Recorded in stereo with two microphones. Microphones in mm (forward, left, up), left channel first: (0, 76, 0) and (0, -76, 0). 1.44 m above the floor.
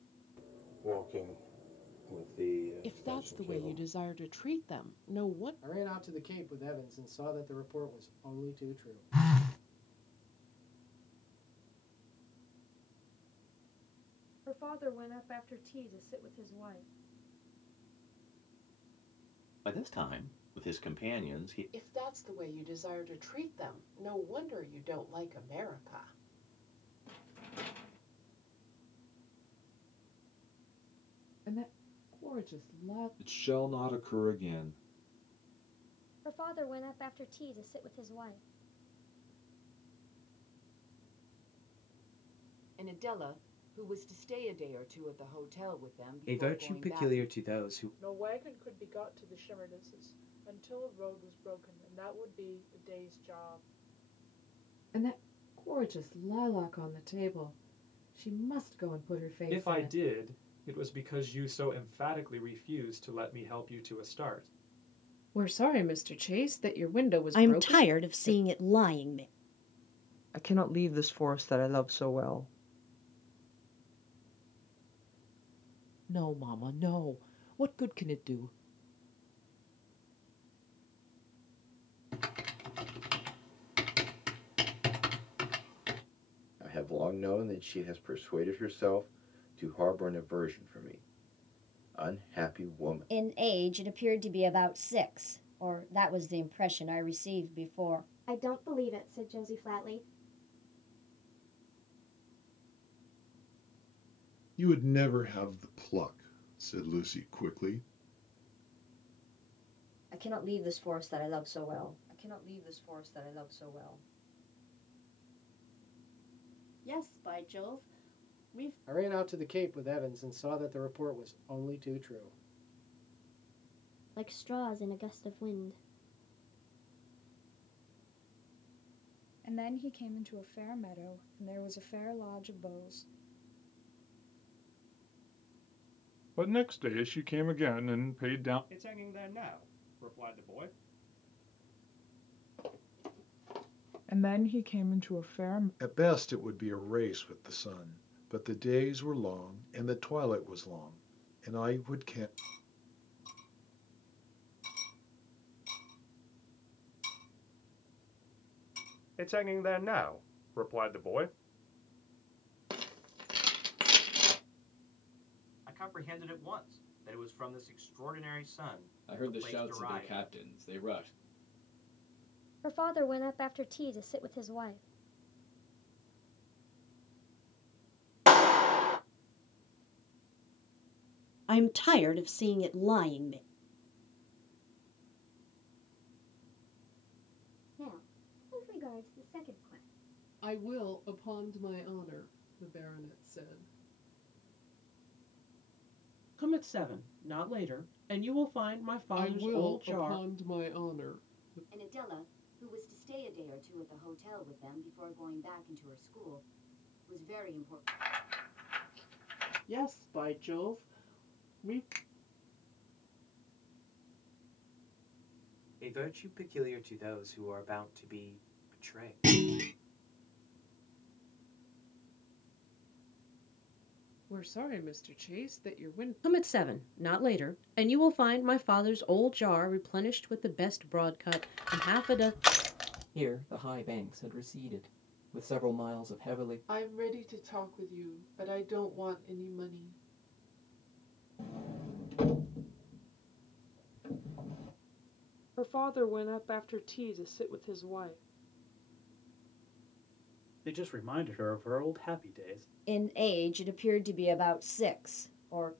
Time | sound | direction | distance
0.4 | footsteps | 10° right (ahead or behind) | 3.5 m
2.8 | a woman speaking | 40° left (ahead or behind) | 0.5 m
5.6 | a man speaking | 25° left (ahead or behind) | 2 m
9.1 | a phone buzzing | 5° left (ahead or behind) | 0.9 m
14.5 | a woman speaking | 10° left (ahead or behind) | 1.9 m
19.6 | a man speaking | 45° left (ahead or behind) | 1.9 m
21.7 | a woman speaking | 30° right (ahead or behind) | 3.5 m
27.1 | a rattle | 10° left (ahead or behind) | 1.7 m
31.5 | a woman speaking | 70° left (ahead or behind) | 1.0 m
33.2 | a man speaking | 40° left (ahead or behind) | 1.6 m
36.2 | a woman speaking | 30° left (ahead or behind) | 0.8 m
42.8 | a woman speaking | 45° right (ahead or behind) | 1.1 m
46.3 | a man speaking | 80° left | 0.9 m
48.0 | a woman speaking | 15° right (ahead or behind) | 3.5 m
54.9 | a woman speaking | 80° left | 1.1 m
59.5 | a man speaking | 25° right (ahead or behind) | 1.5 m
65.3 | a woman speaking | 60° left (ahead or behind) | 0.9 m
67.3 | a woman speaking | 55° left (ahead or behind) | 0.5 m
70.3 | a woman speaking | 15° left (ahead or behind) | 0.6 m
76.1 | a woman speaking | 60° left (ahead or behind) | 0.6 m
82.1 | typing on a keyboard | 5° right (ahead or behind) | 1.7 m
86.6 | a man speaking | 10° right (ahead or behind) | 2.5 m
93.1 | a woman speaking | 50° right (ahead or behind) | 0.6 m
98.3 | a woman speaking | 15° left (ahead or behind) | 1.3 m
104.6 | a man speaking | 85° left | 0.7 m
110.1 | a woman speaking | 20° right (ahead or behind) | 2.5 m
112.1 | a woman speaking | 20° right (ahead or behind) | 3.5 m
116.8 | a woman speaking | 70° left (ahead or behind) | 2.0 m
118.9 | a man speaking | 5° right (ahead or behind) | 1.7 m
124.2 | a woman speaking | 35° left (ahead or behind) | 0.5 m
129.4 | a woman speaking | 75° left (ahead or behind) | 0.7 m
136.4 | a man speaking | 5° right (ahead or behind) | 1.0 m
138.7 | a man speaking | 55° right (ahead or behind) | 1.6 m
142.6 | running footsteps | 10° left (ahead or behind) | 2.5 m
144.1 | a woman speaking | 10° left (ahead or behind) | 0.6 m
145.8 | a man speaking | 5° left (ahead or behind) | 1.2 m
152.4 | cutlery clinking | 60° left (ahead or behind) | 1.7 m
159.2 | a man speaking | 10° left (ahead or behind) | 0.8 m
162.7 | a rattle | 30° right (ahead or behind) | 1.0 m
165.7 | a man speaking | 10° right (ahead or behind) | 4 m
169.1 | a man speaking | 50° left (ahead or behind) | 1.6 m
172.6 | a woman speaking | 30° left (ahead or behind) | 0.6 m
178.3 | a clap | 50° right (ahead or behind) | 2.5 m
181.5 | a woman speaking | 45° left (ahead or behind) | 0.6 m
187.8 | a woman speaking | 10° left (ahead or behind) | 2 m
190.4 | a woman speaking | 60° left (ahead or behind) | 1.2 m
196.4 | a woman speaking | 50° right (ahead or behind) | 2.5 m
199.2 | a woman speaking | 60° left (ahead or behind) | 0.9 m
201.7 | a woman speaking | 40° right (ahead or behind) | 3.5 m
207.9 | keys jangling | 10° left (ahead or behind) | 1.2 m
209.7 | a woman speaking | 75° left (ahead or behind) | 1.8 m
211.9 | a finger snap | 15° left (ahead or behind) | 1.1 m
215.8 | a man speaking | 15° right (ahead or behind) | 3 m
219.2 | a clunk | 55° right (ahead or behind) | 0.6 m
224.3 | a woman speaking | 75° left (ahead or behind) | 0.9 m
226.2 | a woman speaking | 75° left (ahead or behind) | 0.7 m
231.3 | crushing | centre (ahead or behind) | 0.7 m
233.2 | a man speaking | 40° right (ahead or behind) | 1.7 m
236.7 | a woman speaking | 25° right (ahead or behind) | 2.5 m
241.4 | a sliding door | 40° left (ahead or behind) | 1.7 m
245.6 | a woman speaking | 35° left (ahead or behind) | 0.7 m
250.7 | a man speaking | 5° left (ahead or behind) | 2.5 m
252.9 | a woman speaking | 50° left (ahead or behind) | 0.9 m